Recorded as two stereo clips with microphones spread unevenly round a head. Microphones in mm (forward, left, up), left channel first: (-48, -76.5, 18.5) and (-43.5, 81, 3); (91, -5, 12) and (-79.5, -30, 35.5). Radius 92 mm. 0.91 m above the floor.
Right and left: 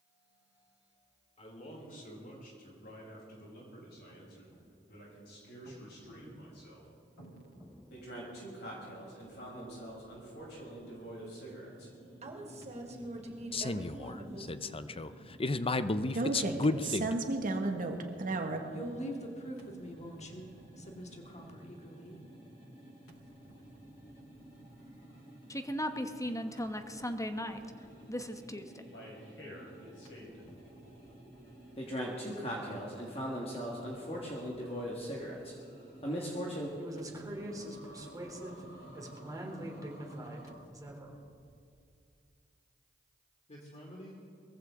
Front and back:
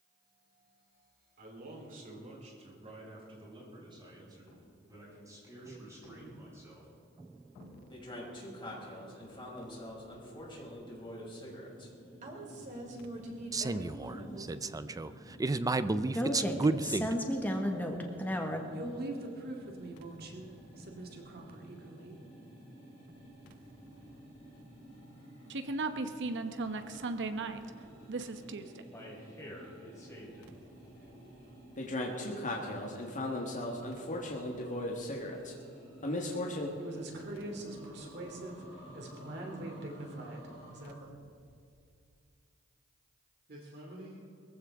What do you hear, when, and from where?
1.4 s a man speaking: 140° right, 3.5 m; by 6.9 s 95° right, 11 m
7.9 s a man speaking: 55° right, 6 m
12.2 s a woman speaking: 135° left, 3 m
13.5 s a man speaking: 105° right, 0.5 m
16.1 s a woman speaking: 85° left, 1.5 m
18.7 s a woman speaking: 140° right, 2 m
25.5 s a woman speaking: 165° right, 1.1 m
28.9 s a man speaking: 65° right, 5 m
31.8 s a man speaking: 30° right, 1.6 m
36.8 s a woman speaking: 155° left, 3 m
43.5 s a man speaking: 140° right, 2.5 m